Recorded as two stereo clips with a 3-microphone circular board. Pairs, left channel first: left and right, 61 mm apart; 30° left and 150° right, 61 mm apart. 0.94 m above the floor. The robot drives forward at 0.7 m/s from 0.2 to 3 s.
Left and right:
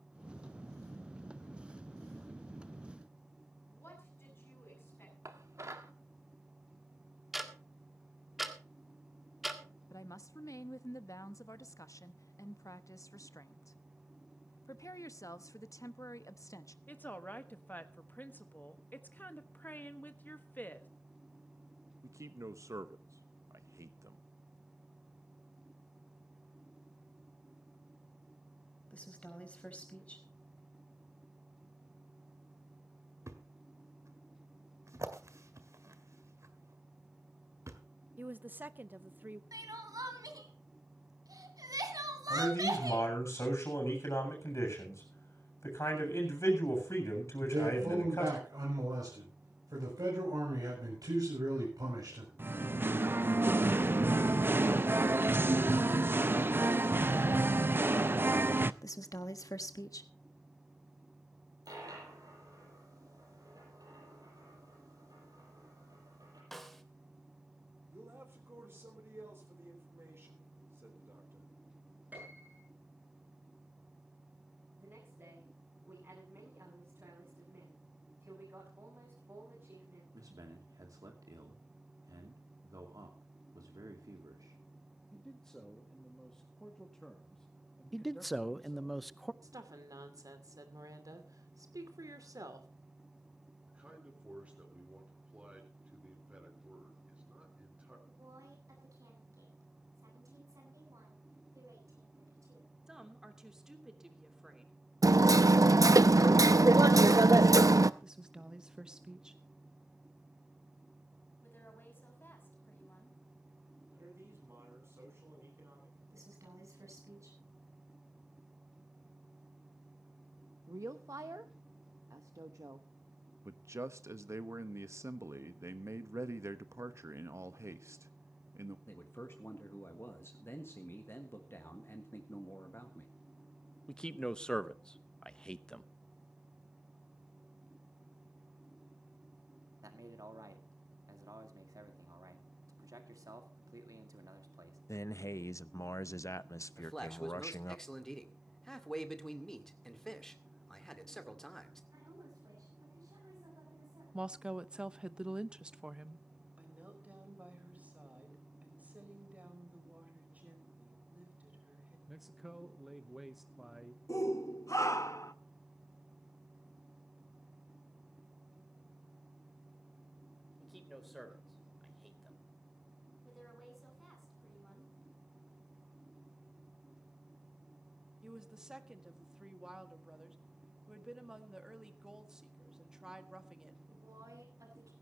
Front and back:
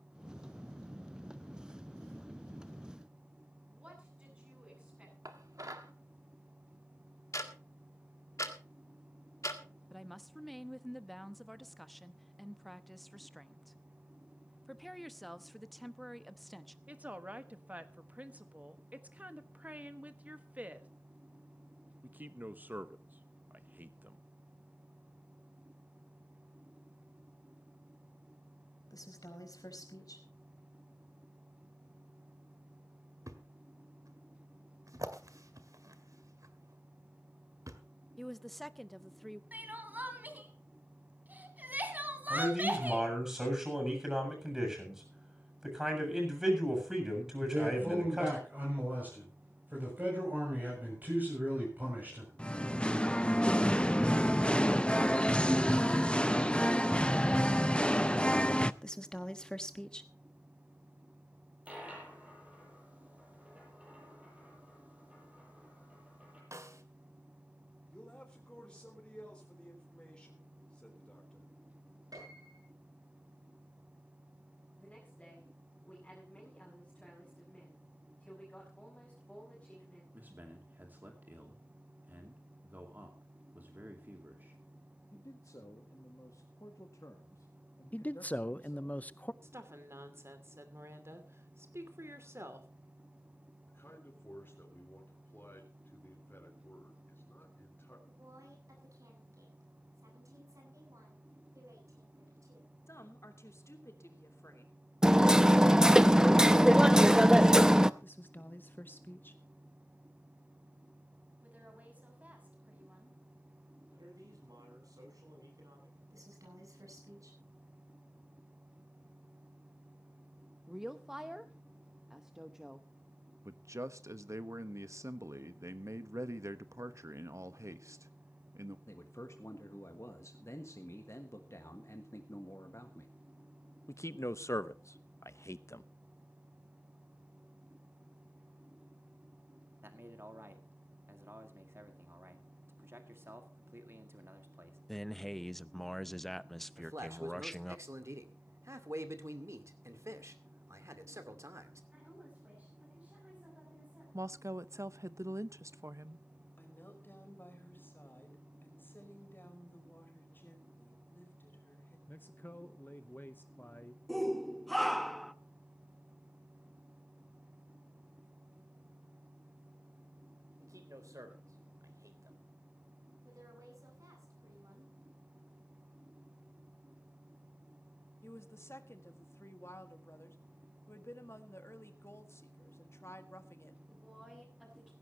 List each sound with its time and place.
3.7 s a woman speaking: 145° left, 7.5 m
5.2 s dishes clattering: 125° right, 1.6 m
7.3 s ticking: 5° right, 1.9 m
9.9 s a woman speaking: 120° left, 0.8 m
16.9 s a woman speaking: 145° left, 1.4 m
22.0 s a man speaking: 95° right, 0.9 m
28.9 s a woman speaking: 20° left, 4.5 m
33.3 s a thud: 125° right, 1.8 m
38.2 s a woman speaking: 55° right, 0.6 m
39.5 s crying: 90° right, 2.5 m
42.3 s a man speaking: 130° left, 7 m
47.4 s a man speaking: 90° right, 7 m
52.4 s singing: 40° right, 0.5 m
58.8 s a woman speaking: 105° left, 1.4 m
61.6 s a dropped coin: 85° right, 8 m
66.5 s a snare drum: 175° left, 1.8 m
67.9 s a man speaking: 45° right, 3.5 m
72.1 s a piano: 150° right, 7.5 m
74.8 s a woman speaking: 50° right, 6 m
80.1 s a man speaking: 90° right, 2.5 m
85.1 s a man speaking: 10° left, 1.9 m
87.9 s a man speaking: straight ahead, 0.7 m
89.4 s a woman speaking: 105° right, 2.5 m
93.7 s a man speaking: 25° right, 3.5 m
98.1 s a woman speaking: 120° right, 9.5 m
102.9 s a woman speaking: 10° right, 3 m
105.0 s hammering: 70° right, 0.6 m
108.0 s a woman speaking: 15° right, 0.9 m
111.4 s a woman speaking: 145° left, 6.5 m
113.9 s a man speaking: 135° right, 9 m
116.1 s a woman speaking: 125° right, 8.5 m
120.7 s a woman speaking: 70° right, 0.9 m
123.5 s a man speaking: 120° right, 1.1 m
128.9 s a man speaking: 50° left, 1.6 m
133.9 s a man speaking: 15° left, 0.8 m
139.8 s a man speaking: 105° right, 2.0 m
144.9 s a man speaking: 115° left, 0.6 m
146.8 s a man speaking: 170° left, 2 m
151.9 s a woman speaking: 85° right, 7 m
154.1 s a woman speaking: 160° right, 0.7 m
156.6 s a woman speaking: 25° right, 5 m
162.1 s a man speaking: 5° right, 0.8 m
164.1 s a shout: 115° left, 1.1 m
170.6 s a man speaking: straight behind, 3.5 m
173.2 s a woman speaking: straight behind, 9 m
178.2 s a woman speaking: 10° right, 1.8 m
183.9 s a woman speaking: 70° right, 8.5 m